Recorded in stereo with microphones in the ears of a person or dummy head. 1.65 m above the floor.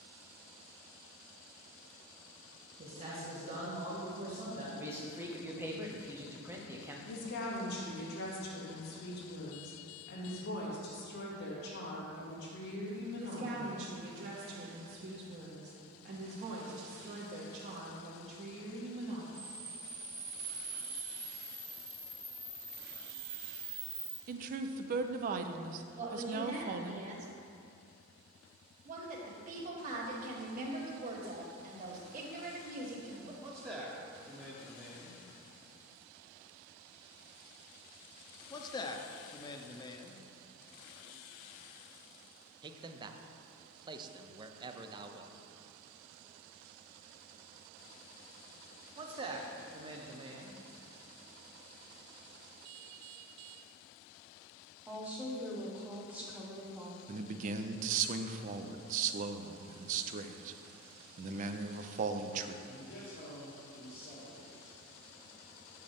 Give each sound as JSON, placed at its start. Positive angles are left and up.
{"t": 2.8, "sound": "a man speaking", "side_deg": -35, "distance_m": 1.3}
{"t": 4.8, "sound": "a man speaking", "side_deg": -5, "distance_m": 0.9}
{"t": 7.0, "sound": "a woman speaking", "side_deg": 70, "distance_m": 2.0}
{"t": 13.2, "sound": "a woman speaking", "side_deg": -50, "distance_m": 1.3}
{"t": 19.3, "sound": "a camera shutter", "side_deg": -60, "distance_m": 3.0}
{"t": 24.3, "sound": "a woman speaking", "side_deg": -55, "distance_m": 0.6}
{"t": 26.0, "sound": "a woman speaking", "side_deg": -50, "distance_m": 1.7}
{"t": 28.9, "sound": "a woman speaking", "side_deg": -55, "distance_m": 2.0}
{"t": 33.4, "sound": "a man speaking", "side_deg": -20, "distance_m": 1.0}
{"t": 38.5, "sound": "a man speaking", "side_deg": 20, "distance_m": 0.7}
{"t": 42.6, "sound": "a man speaking", "side_deg": -30, "distance_m": 0.6}
{"t": 49.0, "sound": "a man speaking", "side_deg": -25, "distance_m": 0.7}
{"t": 54.9, "sound": "a woman speaking", "side_deg": 0, "distance_m": 1.3}
{"t": 57.1, "sound": "a man speaking", "side_deg": -50, "distance_m": 0.6}
{"t": 62.6, "sound": "a man speaking", "side_deg": 70, "distance_m": 3.0}